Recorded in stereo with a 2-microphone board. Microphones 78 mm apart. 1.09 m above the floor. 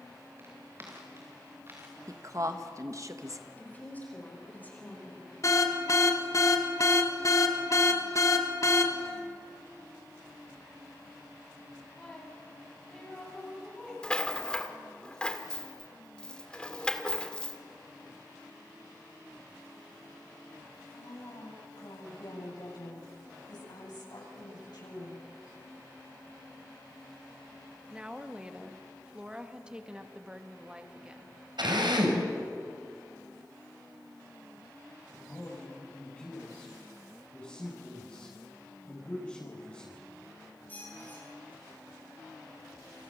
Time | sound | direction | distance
0.4 | footsteps | 35° right (ahead or behind) | 7 m
2.1 | a woman speaking | 45° right (ahead or behind) | 1.6 m
3.5 | a woman speaking | 20° left (ahead or behind) | 4.5 m
5.4 | an alarm | 45° left (ahead or behind) | 2.5 m
11.9 | a woman speaking | 10° left (ahead or behind) | 9 m
14.0 | a rattle | 10° left (ahead or behind) | 1.7 m
20.9 | a woman speaking | 70° left (ahead or behind) | 8.5 m
27.9 | a woman speaking | 10° right (ahead or behind) | 1.9 m
31.6 | a drill | 80° right | 4 m
35.1 | a man speaking | 15° left (ahead or behind) | 5 m
40.7 | a squeak | 25° left (ahead or behind) | 10 m